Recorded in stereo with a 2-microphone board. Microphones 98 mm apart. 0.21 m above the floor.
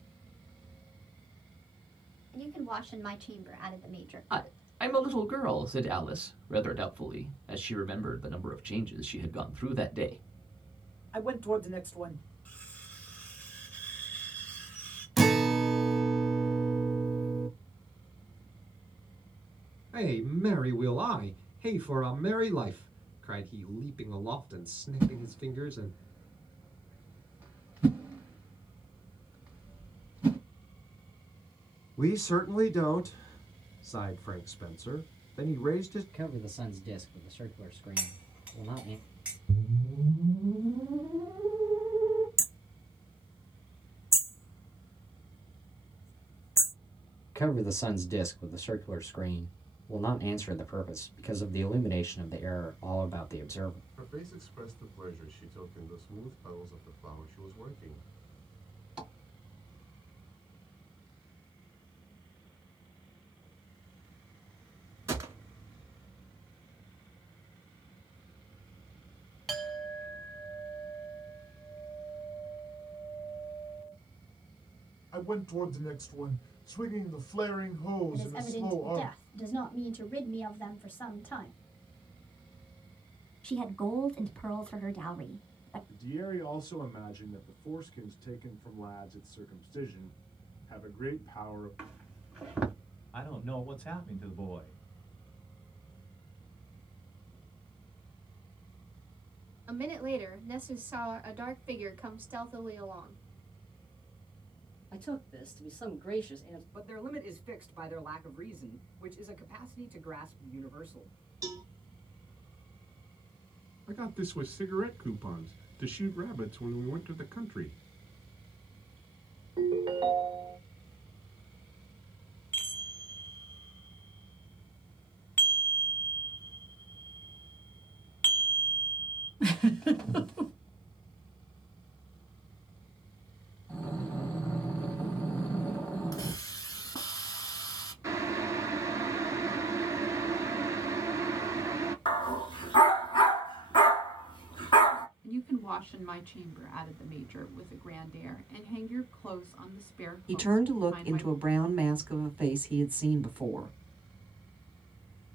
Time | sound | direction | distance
2.3 | a woman speaking | 5° left (ahead or behind) | 1.7 m
4.3 | a man speaking | 10° right (ahead or behind) | 1.5 m
11.1 | a man speaking | 20° left (ahead or behind) | 1.2 m
12.4 | cutlery clinking | 15° left (ahead or behind) | 1.4 m
15.2 | a guitar | centre (ahead or behind) | 0.5 m
19.9 | a man speaking | 15° right (ahead or behind) | 2.0 m
25.0 | a whoosh | 20° right (ahead or behind) | 2 m
32.0 | a man speaking | 30° left (ahead or behind) | 1.5 m
36.1 | a man speaking | 10° left (ahead or behind) | 1.8 m
38.0 | cutlery clinking | 10° right (ahead or behind) | 1.3 m
39.5 | a whoosh | 30° right (ahead or behind) | 0.6 m
42.4 | hammering | 25° left (ahead or behind) | 0.6 m
47.4 | a man speaking | 30° left (ahead or behind) | 1.4 m
54.0 | a man speaking | 5° left (ahead or behind) | 2.5 m
59.0 | tapping | 5° right (ahead or behind) | 2 m
65.1 | a gunshot | 30° right (ahead or behind) | 1.4 m
69.5 | a clink | 5° left (ahead or behind) | 0.8 m
75.1 | a man speaking | 30° left (ahead or behind) | 1.4 m
78.1 | a woman speaking | 15° left (ahead or behind) | 1.3 m
83.4 | a woman speaking | 10° left (ahead or behind) | 1.3 m
85.9 | a man speaking | 40° left (ahead or behind) | 1.3 m
91.8 | footsteps | 5° right (ahead or behind) | 2 m
93.1 | a man speaking | 10° left (ahead or behind) | 1.1 m
99.7 | a woman speaking | 20° right (ahead or behind) | 1.1 m
104.9 | a man speaking | 15° left (ahead or behind) | 1.0 m
106.7 | a man speaking | 15° right (ahead or behind) | 1.9 m
111.4 | a cowbell | 35° right (ahead or behind) | 0.7 m
113.9 | a man speaking | 15° right (ahead or behind) | 1.9 m
119.6 | a ringtone | 50° right (ahead or behind) | 0.5 m
122.5 | a chime | 20° left (ahead or behind) | 1.2 m
129.4 | a giggle | 5° left (ahead or behind) | 1.1 m
133.7 | breathing | 15° left (ahead or behind) | 1.2 m
136.1 | a hiss | 40° left (ahead or behind) | 0.9 m
138.0 | boiling | 30° right (ahead or behind) | 0.6 m
142.1 | a dog barking | 55° left (ahead or behind) | 1.0 m
145.2 | a woman speaking | 15° left (ahead or behind) | 1.5 m
150.3 | a woman speaking | 15° right (ahead or behind) | 1.2 m